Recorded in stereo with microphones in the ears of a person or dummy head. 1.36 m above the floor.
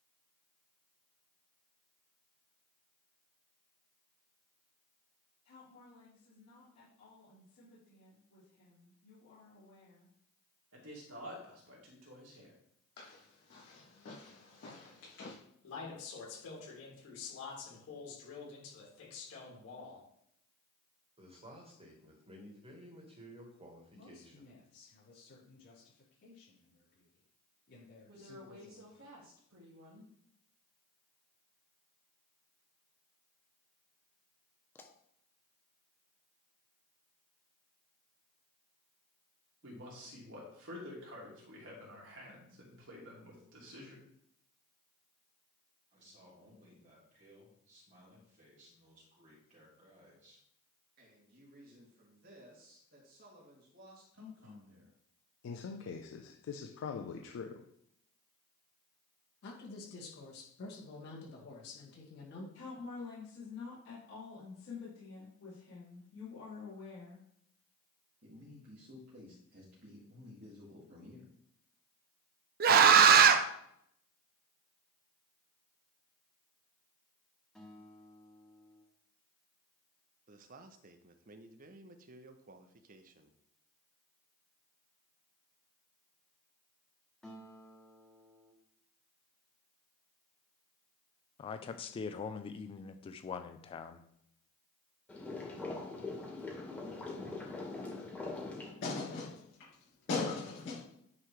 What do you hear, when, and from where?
5.5 s a woman speaking: 70° left (ahead or behind), 3.5 m
10.7 s a man speaking: 75° right (ahead or behind), 2.5 m
13.0 s footsteps: 45° left (ahead or behind), 2.5 m; by 15.3 s 75° left (ahead or behind), 5.5 m
15.6 s a man speaking: 80° left, 3.5 m
21.2 s a man speaking: 35° right (ahead or behind), 1.5 m
23.9 s a man speaking: 60° left (ahead or behind), 4.5 m
28.1 s a woman speaking: 75° right (ahead or behind), 1.9 m
34.8 s a pop: 10° left (ahead or behind), 0.9 m
39.6 s a man speaking: 70° right (ahead or behind), 2.5 m
45.9 s a man speaking: 45° right (ahead or behind), 3 m
51.0 s a man speaking: 55° right (ahead or behind), 2.5 m
54.1 s a man speaking: 75° right (ahead or behind), 3.5 m
55.4 s a man speaking: 70° left (ahead or behind), 0.6 m
59.4 s a man speaking: 60° left (ahead or behind), 2 m
62.5 s a woman speaking: 80° left, 3 m
68.2 s a man speaking: 50° right (ahead or behind), 2 m
72.6 s a scream: 50° right (ahead or behind), 0.7 m
77.5 s a guitar: 5° left (ahead or behind), 2.5 m
80.3 s a man speaking: 50° right (ahead or behind), 0.8 m
87.2 s a guitar: 5° left (ahead or behind), 1.4 m
91.4 s a man speaking: 25° left (ahead or behind), 0.5 m
95.1 s boiling: 10° left (ahead or behind), 2 m
98.8 s a thud: 70° left (ahead or behind), 4 m